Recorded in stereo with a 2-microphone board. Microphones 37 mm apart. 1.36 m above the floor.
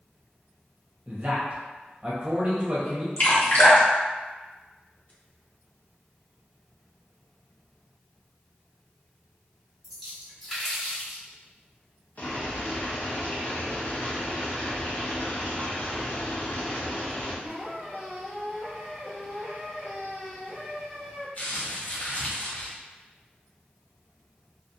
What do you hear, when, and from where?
1.1 s a man speaking: 35° right (ahead or behind), 0.9 m
3.2 s dripping: 50° left (ahead or behind), 0.7 m
9.8 s a splash: 5° left (ahead or behind), 1.3 m
12.2 s boiling: 50° left (ahead or behind), 0.7 m
17.4 s a squeak: 10° right (ahead or behind), 0.9 m
21.4 s crumpling: 45° left (ahead or behind), 0.6 m